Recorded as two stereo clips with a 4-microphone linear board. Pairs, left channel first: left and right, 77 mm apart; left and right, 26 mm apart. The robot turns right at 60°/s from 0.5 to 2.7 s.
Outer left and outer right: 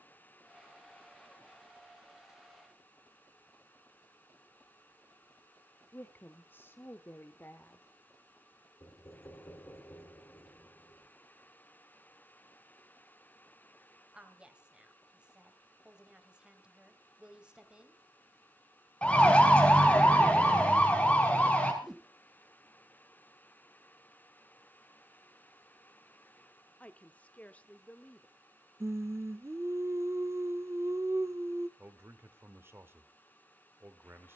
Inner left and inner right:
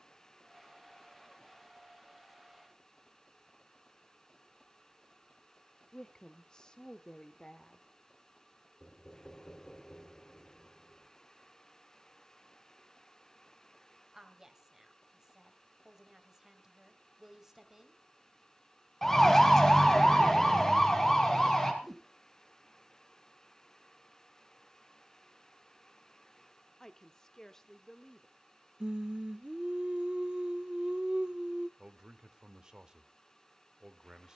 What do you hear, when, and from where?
5.9 s a woman speaking: 25° left (ahead or behind), 0.8 m
8.8 s knocking: 40° left (ahead or behind), 4.5 m
14.1 s a woman speaking: 10° right (ahead or behind), 2.5 m
19.0 s a siren: 15° left (ahead or behind), 2 m
21.8 s a whoosh: 5° right (ahead or behind), 0.8 m
26.8 s a woman speaking: 20° left (ahead or behind), 0.8 m
28.8 s singing: 35° right (ahead or behind), 0.6 m
31.8 s a man speaking: 30° right (ahead or behind), 1.3 m